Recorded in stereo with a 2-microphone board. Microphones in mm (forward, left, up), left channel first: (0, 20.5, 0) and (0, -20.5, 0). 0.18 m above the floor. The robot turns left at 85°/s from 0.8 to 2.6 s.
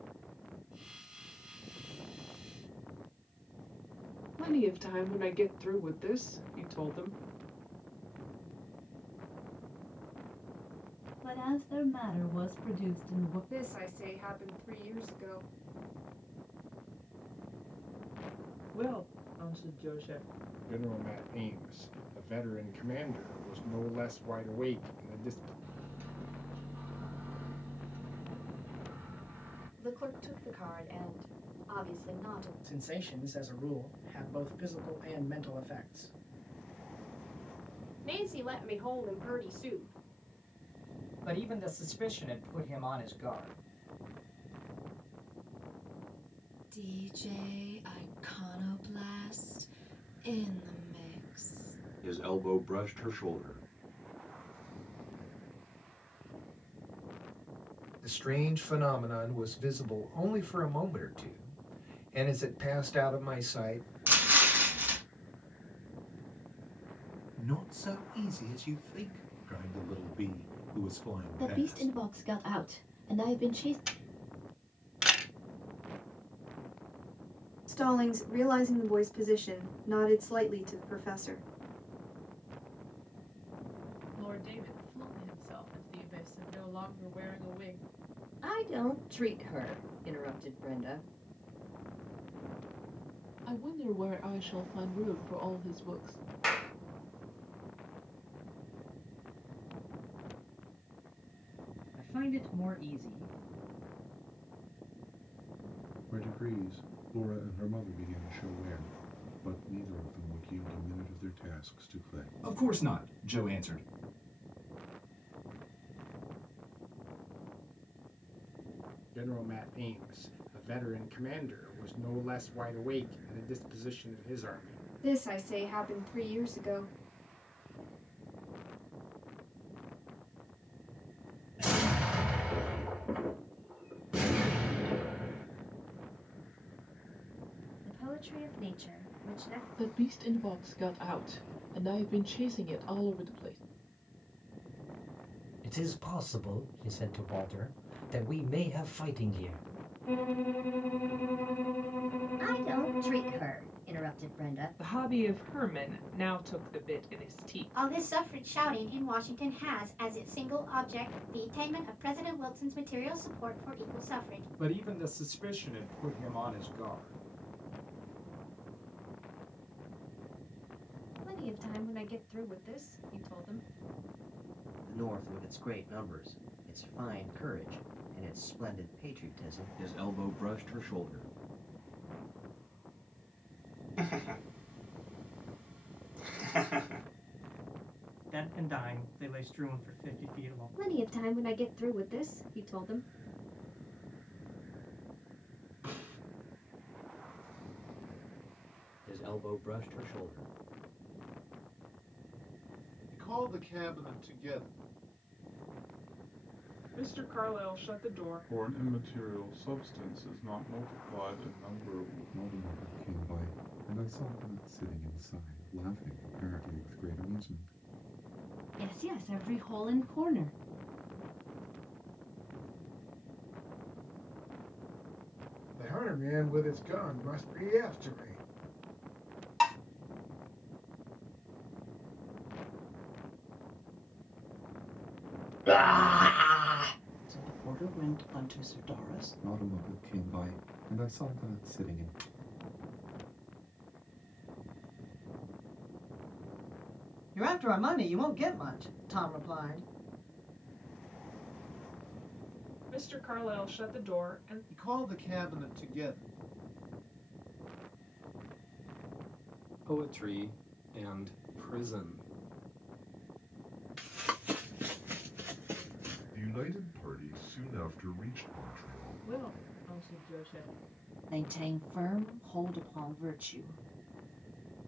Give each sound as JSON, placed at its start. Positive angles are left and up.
{"t": 4.4, "sound": "a woman speaking", "side_deg": 20, "distance_m": 1.1}
{"t": 11.2, "sound": "a woman speaking", "side_deg": 40, "distance_m": 1.3}
{"t": 13.5, "sound": "a woman speaking", "side_deg": -35, "distance_m": 1.8}
{"t": 18.7, "sound": "a woman speaking", "side_deg": -40, "distance_m": 1.6}
{"t": 20.7, "sound": "a man speaking", "side_deg": -5, "distance_m": 1.3}
{"t": 25.6, "sound": "a microwave", "side_deg": -50, "distance_m": 1.3}
{"t": 29.8, "sound": "a woman speaking", "side_deg": -50, "distance_m": 1.6}
{"t": 32.6, "sound": "a man speaking", "side_deg": -40, "distance_m": 2.0}
{"t": 38.0, "sound": "a woman speaking", "side_deg": -25, "distance_m": 1.5}
{"t": 41.2, "sound": "a man speaking", "side_deg": 5, "distance_m": 1.4}
{"t": 46.7, "sound": "a woman speaking", "side_deg": -45, "distance_m": 2.0}
{"t": 52.0, "sound": "a man speaking", "side_deg": -20, "distance_m": 1.6}
{"t": 58.0, "sound": "a man speaking", "side_deg": -20, "distance_m": 1.8}
{"t": 64.1, "sound": "an explosion", "side_deg": -50, "distance_m": 0.6}
{"t": 67.4, "sound": "a man speaking", "side_deg": -5, "distance_m": 1.7}
{"t": 71.4, "sound": "a woman speaking", "side_deg": -40, "distance_m": 2.0}
{"t": 73.9, "sound": "a camera shutter", "side_deg": -15, "distance_m": 0.6}
{"t": 77.7, "sound": "a woman speaking", "side_deg": 15, "distance_m": 1.1}
{"t": 84.1, "sound": "a woman speaking", "side_deg": -20, "distance_m": 1.0}
{"t": 88.4, "sound": "a woman speaking", "side_deg": -20, "distance_m": 1.1}
{"t": 93.5, "sound": "a woman speaking", "side_deg": -15, "distance_m": 1.2}
{"t": 96.4, "sound": "a clap", "side_deg": 0, "distance_m": 1.0}
{"t": 102.0, "sound": "a man speaking", "side_deg": -15, "distance_m": 2.0}
{"t": 106.1, "sound": "a man speaking", "side_deg": 5, "distance_m": 1.4}
{"t": 112.4, "sound": "a man speaking", "side_deg": -30, "distance_m": 1.7}
{"t": 119.2, "sound": "a man speaking", "side_deg": -10, "distance_m": 1.4}
{"t": 125.0, "sound": "a woman speaking", "side_deg": -10, "distance_m": 1.3}
{"t": 131.6, "sound": "an explosion", "side_deg": -15, "distance_m": 1.4}
{"t": 137.8, "sound": "a woman speaking", "side_deg": -20, "distance_m": 1.2}
{"t": 139.8, "sound": "a woman speaking", "side_deg": 0, "distance_m": 1.3}
{"t": 145.6, "sound": "a man speaking", "side_deg": 15, "distance_m": 1.1}
{"t": 150.1, "sound": "a violin", "side_deg": 50, "distance_m": 0.7}
{"t": 152.4, "sound": "a woman speaking", "side_deg": -45, "distance_m": 1.7}
{"t": 154.8, "sound": "a woman speaking", "side_deg": -5, "distance_m": 1.2}
{"t": 157.7, "sound": "a woman speaking", "side_deg": -55, "distance_m": 1.7}
{"t": 164.6, "sound": "a man speaking", "side_deg": -45, "distance_m": 1.9}
{"t": 171.2, "sound": "a woman speaking", "side_deg": 10, "distance_m": 1.1}
{"t": 174.9, "sound": "a man speaking", "side_deg": -40, "distance_m": 1.5}
{"t": 179.8, "sound": "a man speaking", "side_deg": -20, "distance_m": 1.9}
{"t": 184.0, "sound": "laughter", "side_deg": -25, "distance_m": 1.1}
{"t": 188.3, "sound": "a man speaking", "side_deg": -35, "distance_m": 1.3}
{"t": 190.8, "sound": "a woman speaking", "side_deg": -10, "distance_m": 1.2}
{"t": 195.8, "sound": "a snare drum", "side_deg": -40, "distance_m": 1.8}
{"t": 199.1, "sound": "a man speaking", "side_deg": 20, "distance_m": 1.1}
{"t": 203.1, "sound": "a man speaking", "side_deg": -20, "distance_m": 1.6}
{"t": 207.0, "sound": "a woman speaking", "side_deg": -40, "distance_m": 1.9}
{"t": 208.5, "sound": "a man speaking", "side_deg": -5, "distance_m": 1.3}
{"t": 212.3, "sound": "a man speaking", "side_deg": 5, "distance_m": 1.5}
{"t": 218.8, "sound": "a woman speaking", "side_deg": -45, "distance_m": 2.0}
{"t": 225.8, "sound": "a man speaking", "side_deg": -45, "distance_m": 1.9}
{"t": 229.6, "sound": "dishes clattering", "side_deg": 0, "distance_m": 0.7}
{"t": 235.7, "sound": "a scream", "side_deg": 30, "distance_m": 1.1}
{"t": 237.3, "sound": "a woman speaking", "side_deg": -25, "distance_m": 1.5}
{"t": 239.4, "sound": "a man speaking", "side_deg": -35, "distance_m": 1.3}
{"t": 242.2, "sound": "a ringtone", "side_deg": -40, "distance_m": 1.4}
{"t": 247.3, "sound": "a man speaking", "side_deg": -15, "distance_m": 1.6}
{"t": 252.9, "sound": "a woman speaking", "side_deg": -10, "distance_m": 1.7}
{"t": 254.7, "sound": "a man speaking", "side_deg": -25, "distance_m": 1.1}
{"t": 259.9, "sound": "a man speaking", "side_deg": -30, "distance_m": 1.1}
{"t": 264.0, "sound": "running footsteps", "side_deg": 5, "distance_m": 0.7}
{"t": 266.3, "sound": "a man speaking", "side_deg": -45, "distance_m": 2.0}
{"t": 269.2, "sound": "a woman speaking", "side_deg": 20, "distance_m": 1.5}
{"t": 271.3, "sound": "a woman speaking", "side_deg": -40, "distance_m": 1.2}